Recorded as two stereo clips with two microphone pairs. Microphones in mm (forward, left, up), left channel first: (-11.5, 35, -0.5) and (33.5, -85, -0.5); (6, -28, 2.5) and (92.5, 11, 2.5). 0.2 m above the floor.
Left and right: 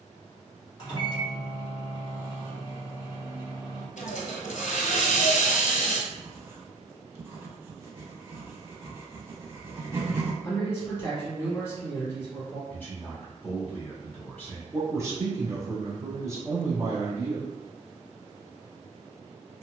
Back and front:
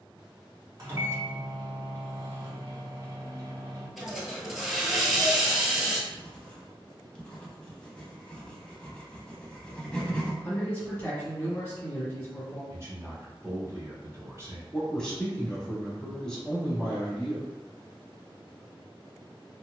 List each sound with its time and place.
0.8 s a microwave: 65° left, 1.2 m
4.0 s a hiss: 105° left, 0.6 m
6.1 s writing: 85° right, 0.6 m
10.4 s a man speaking: 155° left, 1.3 m
12.7 s a man speaking: 45° left, 1.3 m
14.7 s a man speaking: 80° right, 1.1 m